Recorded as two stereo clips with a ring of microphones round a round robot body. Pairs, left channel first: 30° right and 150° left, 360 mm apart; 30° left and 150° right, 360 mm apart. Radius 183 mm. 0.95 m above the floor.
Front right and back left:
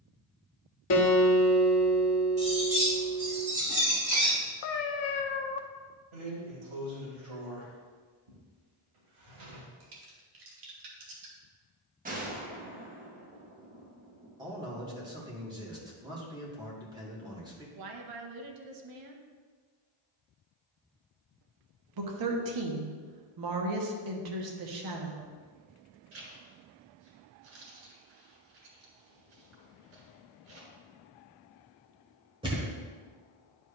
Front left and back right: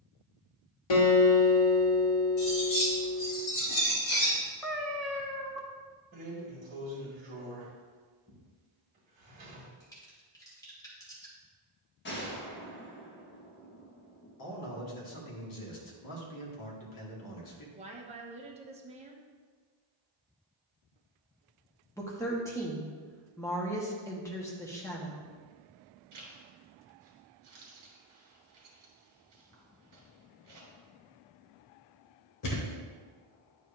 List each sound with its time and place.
0.9 s a guitar: 25° left, 1.9 m
2.4 s cutlery clinking: 75° left, 2.5 m
4.6 s a cat meowing: 60° right, 0.7 m
6.1 s a drawer: 140° left, 2.5 m
9.8 s a crack: 110° left, 1.5 m
12.1 s a gunshot: 85° left, 1.2 m
14.4 s a man speaking: 70° left, 1.8 m
17.8 s a woman speaking: 140° left, 1.0 m
22.0 s a woman speaking: 115° left, 1.2 m
26.1 s a zipper: 160° left, 3 m
32.4 s a thud: 70° left, 1.5 m